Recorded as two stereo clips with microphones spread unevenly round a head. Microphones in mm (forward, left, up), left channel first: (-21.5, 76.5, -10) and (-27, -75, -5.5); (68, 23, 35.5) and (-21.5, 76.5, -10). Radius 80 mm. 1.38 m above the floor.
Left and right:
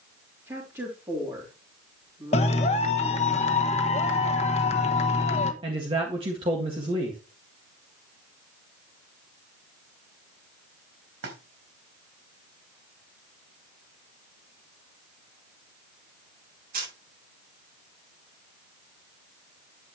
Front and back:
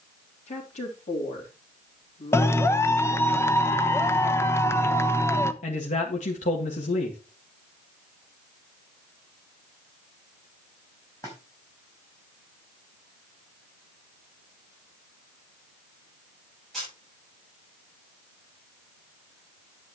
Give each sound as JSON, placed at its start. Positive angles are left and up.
{"t": 0.5, "sound": "a woman speaking", "azimuth_deg": -20, "distance_m": 3.5}
{"t": 2.3, "sound": "a clap", "azimuth_deg": 35, "distance_m": 1.1}
{"t": 5.6, "sound": "a man speaking", "azimuth_deg": -30, "distance_m": 2.0}
{"t": 11.2, "sound": "a splash", "azimuth_deg": -95, "distance_m": 4.0}
{"t": 16.7, "sound": "a camera shutter", "azimuth_deg": -120, "distance_m": 7.5}